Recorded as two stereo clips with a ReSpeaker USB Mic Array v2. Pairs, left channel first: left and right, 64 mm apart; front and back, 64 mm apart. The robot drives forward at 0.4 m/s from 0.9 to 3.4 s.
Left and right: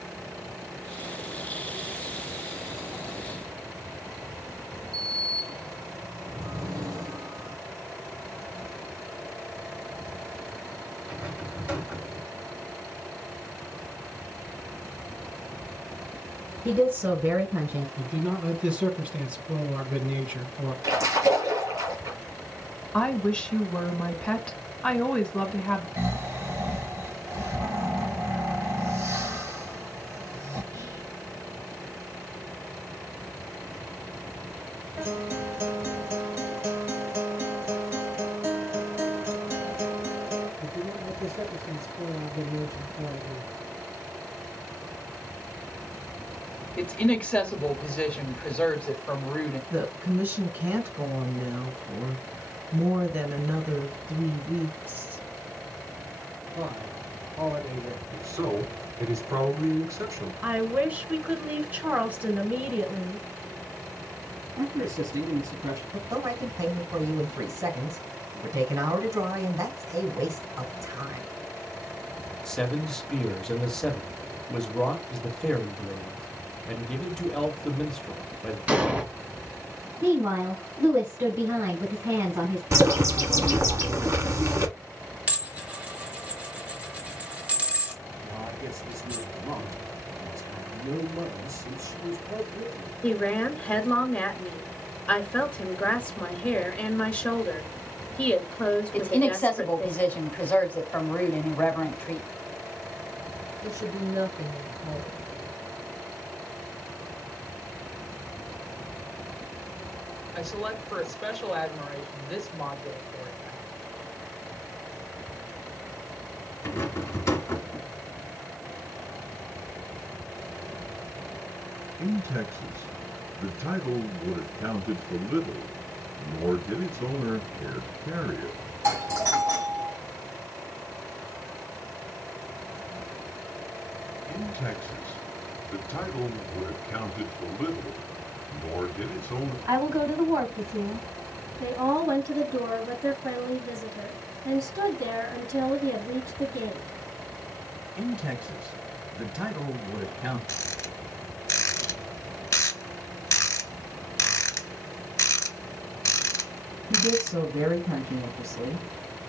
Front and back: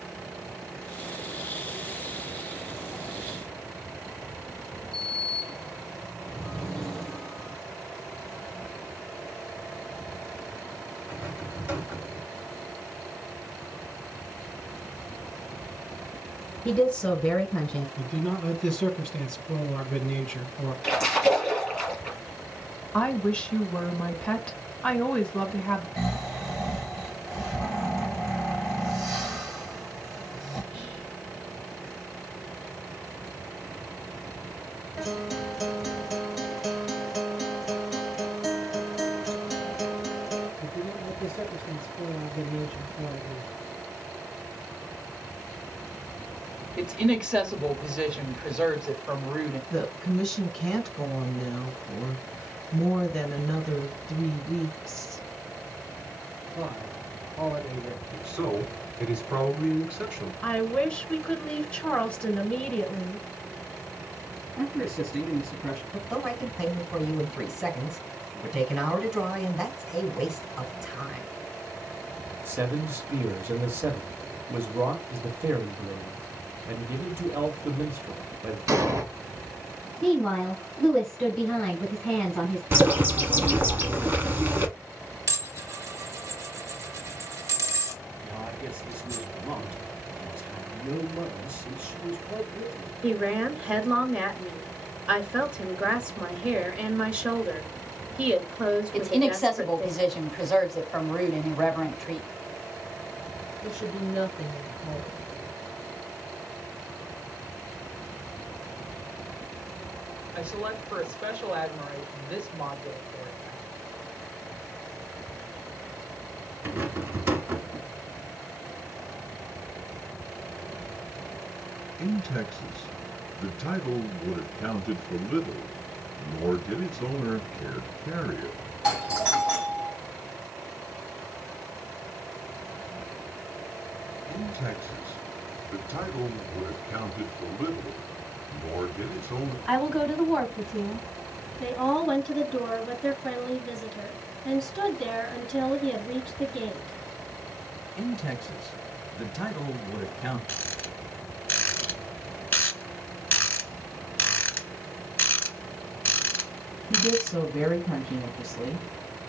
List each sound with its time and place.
4.9 s a sliding door: 80° right, 3.5 m
11.1 s a rattle: 140° right, 2.5 m
16.6 s a woman speaking: 60° right, 1.2 m
18.0 s a man speaking: 60° right, 1.4 m
20.8 s a splash: 80° right, 3.5 m
22.9 s a woman speaking: 45° left, 0.9 m
26.0 s snoring: 100° right, 2 m
30.7 s whispering: 100° right, 3.5 m
35.0 s a guitar: 90° right, 1.0 m
40.6 s a man speaking: 105° right, 3.5 m
46.8 s a woman speaking: 125° left, 1.0 m
49.7 s a woman speaking: 80° right, 1.7 m
56.5 s a man speaking: 120° right, 1.7 m
58.1 s a man speaking: 105° right, 3.5 m
60.4 s a woman speaking: 55° right, 1.0 m
64.6 s a man speaking: 95° right, 3 m
65.9 s a man speaking: 100° right, 2 m
72.5 s a man speaking: 165° left, 1.0 m
78.7 s an explosion: 155° right, 1.2 m
80.0 s a woman speaking: 85° right, 2 m
82.7 s a bird: 125° right, 0.9 m
85.3 s dishes clattering: 150° right, 1.6 m
88.2 s a man speaking: 105° right, 4 m
93.0 s a woman speaking: 130° left, 1.0 m
98.9 s a woman speaking: 90° left, 1.1 m
103.6 s a woman speaking: 100° right, 2.5 m
110.3 s a woman speaking: straight behind, 1.3 m
116.6 s a rattle: 130° left, 1.2 m
122.0 s a man speaking: 80° right, 2.0 m
128.8 s a doorbell: 105° right, 3 m
134.3 s a man speaking: 140° left, 1.3 m
139.7 s a woman speaking: 95° right, 2 m
141.6 s a woman speaking: 80° right, 3.5 m
148.0 s a man speaking: 75° right, 1.4 m
150.5 s a rattle: 60° left, 0.6 m
156.9 s a woman speaking: 90° right, 3 m